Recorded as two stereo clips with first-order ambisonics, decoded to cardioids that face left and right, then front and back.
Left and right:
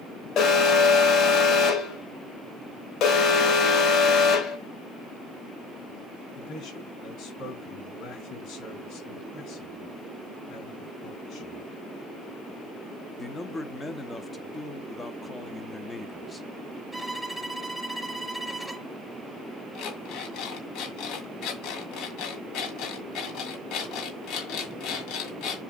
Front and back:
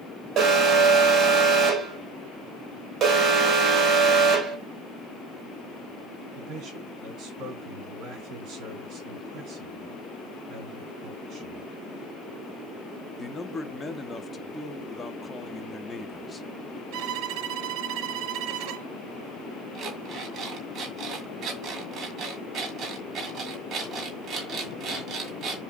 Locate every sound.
0.4 s an alarm: 130° left, 3 m
6.3 s a man speaking: 140° left, 5 m
13.2 s a man speaking: 40° left, 0.7 m
16.9 s a violin: 175° right, 0.7 m
19.8 s an alarm clock: 125° left, 2 m